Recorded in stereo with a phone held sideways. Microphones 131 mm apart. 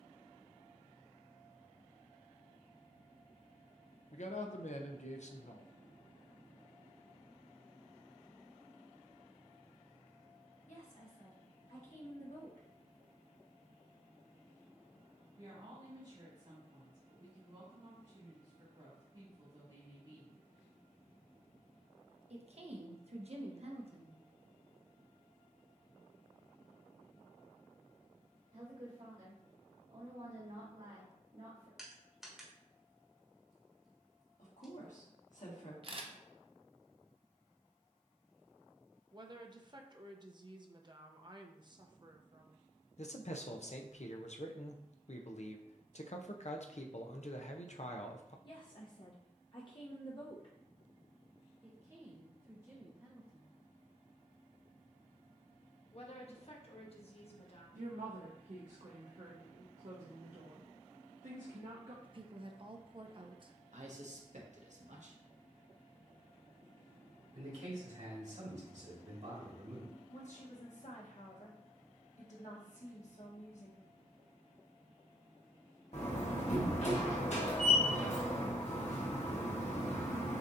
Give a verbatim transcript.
We got out the men and gave some help. Yes, I said. I came in the boat. We are all immature at some points, but we can welcome opportunities for growth, painful though they may be. It came through Jimmy Pendleton. Held a good father, only one to not lie, not for... Of course, said Fred. Whether a defect or a disease, madame, I am the sufferer from. This epistle of Saint Peter was written, we believe, to comfort God's people under the heavy trial of... Yes, I said. I came in the boat. It came through Jimmy Pendleton. Whether a defect or a disease, madame. Dear mother, he exclaimed hurriedly, closing the door. Things cannot go. People had all poured out. I suspected as much. In the case's hand, summonses had been bodily removed. Once she was inside, however, it did not seem so amusing.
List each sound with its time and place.
4.1 s a man speaking: 65° left (ahead or behind), 0.6 m
10.7 s a woman speaking: 65° left (ahead or behind), 1.5 m
15.4 s a woman speaking: 40° right (ahead or behind), 2.0 m
22.3 s a woman speaking: 55° right (ahead or behind), 0.8 m
28.5 s a woman speaking: 70° right (ahead or behind), 1.8 m
31.8 s crushing: 5° right (ahead or behind), 1.3 m
34.4 s a woman speaking: 70° left (ahead or behind), 1.5 m
35.8 s a camera shutter: 45° right (ahead or behind), 0.6 m
39.1 s a woman speaking: 35° right (ahead or behind), 0.5 m
43.0 s a man speaking: 60° left (ahead or behind), 0.6 m
48.5 s a woman speaking: 40° left (ahead or behind), 0.6 m
51.6 s a woman speaking: 15° right (ahead or behind), 0.7 m
55.9 s a woman speaking: 50° left (ahead or behind), 1.1 m
57.8 s a woman speaking: 70° right (ahead or behind), 0.8 m
62.0 s a woman speaking: 40° right (ahead or behind), 0.5 m
63.7 s a man speaking: 65° right (ahead or behind), 1.0 m
67.3 s a man speaking: 60° right (ahead or behind), 1.8 m
70.1 s a woman speaking: 65° left (ahead or behind), 1.4 m
75.9 s a door slam: 55° left (ahead or behind), 1.1 m